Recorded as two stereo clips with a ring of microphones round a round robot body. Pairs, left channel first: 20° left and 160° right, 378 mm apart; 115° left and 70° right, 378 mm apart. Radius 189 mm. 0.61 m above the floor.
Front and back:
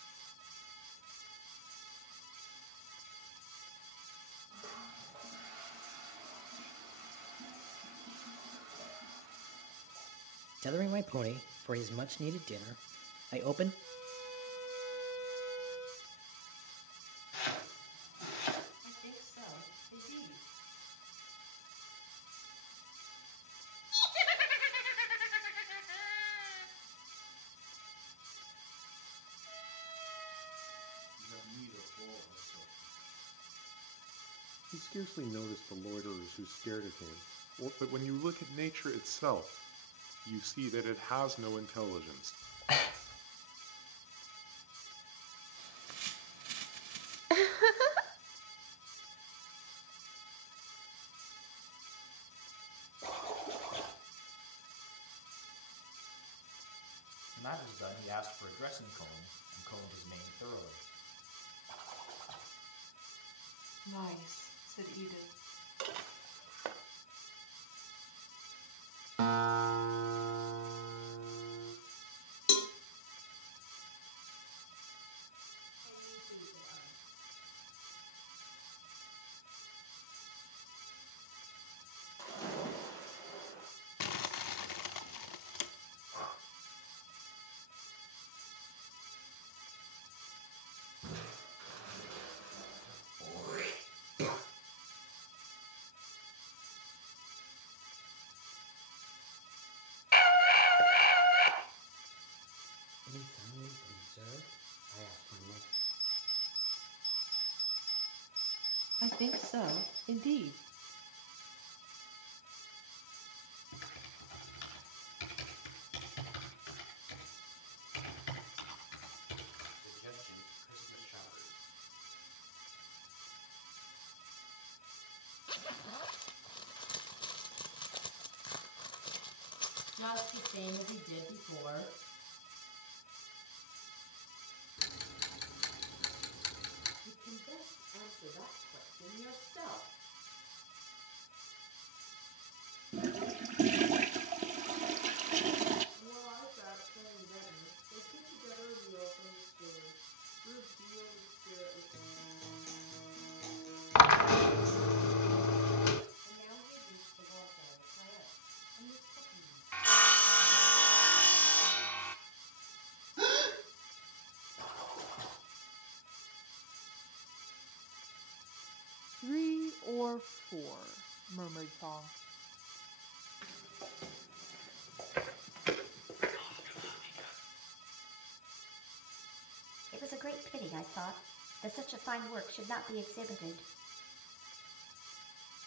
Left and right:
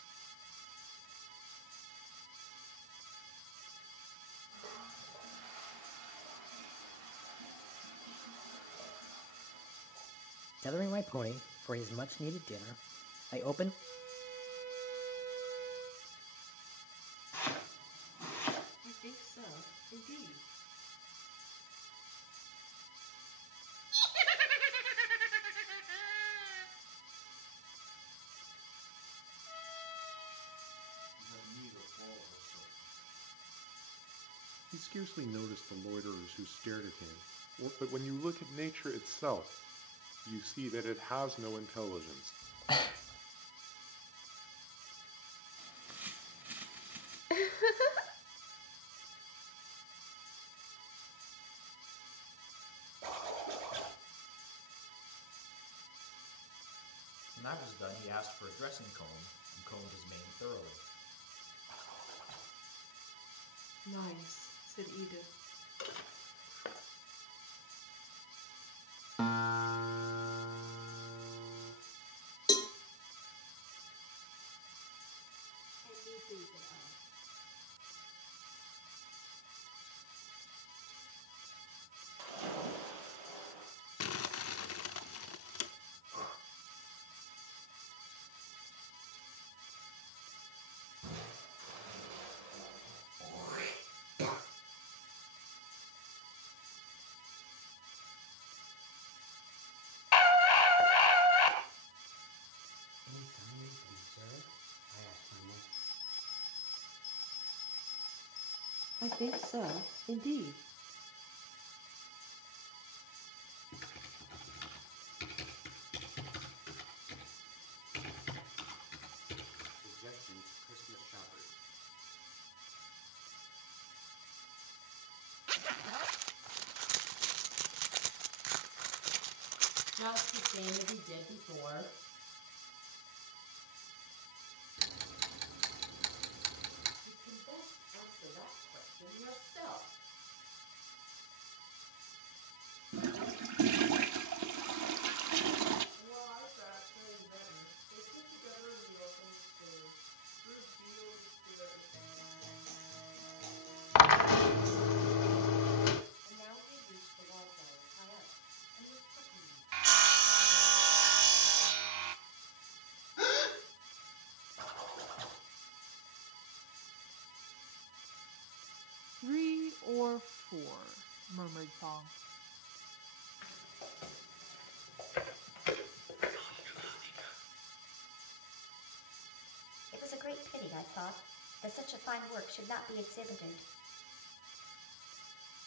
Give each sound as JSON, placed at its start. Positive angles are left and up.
{"t": 4.5, "sound": "a toilet flushing", "azimuth_deg": -80, "distance_m": 8.5}
{"t": 10.6, "sound": "a man speaking", "azimuth_deg": -175, "distance_m": 0.6}
{"t": 13.8, "sound": "a violin", "azimuth_deg": 0, "distance_m": 6.0}
{"t": 17.3, "sound": "chopping", "azimuth_deg": 30, "distance_m": 5.5}
{"t": 18.8, "sound": "a woman speaking", "azimuth_deg": 45, "distance_m": 5.5}
{"t": 23.9, "sound": "laughter", "azimuth_deg": -15, "distance_m": 1.8}
{"t": 29.5, "sound": "a trumpet", "azimuth_deg": 115, "distance_m": 4.0}
{"t": 31.2, "sound": "a man speaking", "azimuth_deg": -95, "distance_m": 7.0}
{"t": 34.7, "sound": "a man speaking", "azimuth_deg": -50, "distance_m": 0.9}
{"t": 37.8, "sound": "a man speaking", "azimuth_deg": -155, "distance_m": 1.1}
{"t": 42.4, "sound": "breathing", "azimuth_deg": 35, "distance_m": 1.4}
{"t": 45.6, "sound": "a bird", "azimuth_deg": -155, "distance_m": 2.0}
{"t": 47.3, "sound": "a giggle", "azimuth_deg": 180, "distance_m": 0.8}
{"t": 53.0, "sound": "a zipper", "azimuth_deg": -50, "distance_m": 9.0}
{"t": 57.4, "sound": "a man speaking", "azimuth_deg": 60, "distance_m": 2.5}
{"t": 61.7, "sound": "a zipper", "azimuth_deg": -120, "distance_m": 4.5}
{"t": 63.9, "sound": "a woman speaking", "azimuth_deg": 55, "distance_m": 2.5}
{"t": 65.8, "sound": "dishes clattering", "azimuth_deg": 170, "distance_m": 1.6}
{"t": 69.2, "sound": "a guitar", "azimuth_deg": -155, "distance_m": 4.0}
{"t": 72.5, "sound": "a cowbell", "azimuth_deg": 35, "distance_m": 1.2}
{"t": 75.8, "sound": "a woman speaking", "azimuth_deg": 25, "distance_m": 6.0}
{"t": 82.2, "sound": "a splash", "azimuth_deg": -60, "distance_m": 9.0}
{"t": 84.0, "sound": "crumpling", "azimuth_deg": 60, "distance_m": 0.8}
{"t": 86.1, "sound": "a whoosh", "azimuth_deg": 5, "distance_m": 4.5}
{"t": 91.0, "sound": "crushing", "azimuth_deg": -100, "distance_m": 7.5}
{"t": 93.2, "sound": "throat clearing", "azimuth_deg": -95, "distance_m": 9.5}
{"t": 100.1, "sound": "a scream", "azimuth_deg": 90, "distance_m": 2.5}
{"t": 103.1, "sound": "a man speaking", "azimuth_deg": -70, "distance_m": 3.0}
{"t": 105.7, "sound": "an alarm clock", "azimuth_deg": 90, "distance_m": 2.5}
{"t": 109.0, "sound": "a woman speaking", "azimuth_deg": -150, "distance_m": 1.5}
{"t": 113.7, "sound": "typing on a keyboard", "azimuth_deg": 45, "distance_m": 5.5}
{"t": 119.8, "sound": "a man speaking", "azimuth_deg": 15, "distance_m": 6.0}
{"t": 125.5, "sound": "a zipper", "azimuth_deg": -55, "distance_m": 0.6}
{"t": 129.9, "sound": "a woman speaking", "azimuth_deg": -25, "distance_m": 6.0}
{"t": 134.8, "sound": "ticking", "azimuth_deg": -25, "distance_m": 2.0}
{"t": 137.1, "sound": "a woman speaking", "azimuth_deg": -75, "distance_m": 9.5}
{"t": 142.9, "sound": "a toilet flushing", "azimuth_deg": -90, "distance_m": 1.1}
{"t": 145.9, "sound": "a woman speaking", "azimuth_deg": -75, "distance_m": 6.5}
{"t": 151.9, "sound": "a guitar", "azimuth_deg": -65, "distance_m": 8.0}
{"t": 153.9, "sound": "a drill", "azimuth_deg": 70, "distance_m": 0.9}
{"t": 156.2, "sound": "a woman speaking", "azimuth_deg": 95, "distance_m": 4.5}
{"t": 159.7, "sound": "sawing", "azimuth_deg": -65, "distance_m": 1.0}
{"t": 163.2, "sound": "a gasp", "azimuth_deg": 125, "distance_m": 1.9}
{"t": 164.6, "sound": "a zipper", "azimuth_deg": -45, "distance_m": 4.5}
{"t": 169.2, "sound": "a woman speaking", "azimuth_deg": -60, "distance_m": 0.6}
{"t": 173.4, "sound": "footsteps", "azimuth_deg": 125, "distance_m": 4.5}
{"t": 176.4, "sound": "whispering", "azimuth_deg": -10, "distance_m": 3.5}
{"t": 179.9, "sound": "a woman speaking", "azimuth_deg": 110, "distance_m": 3.5}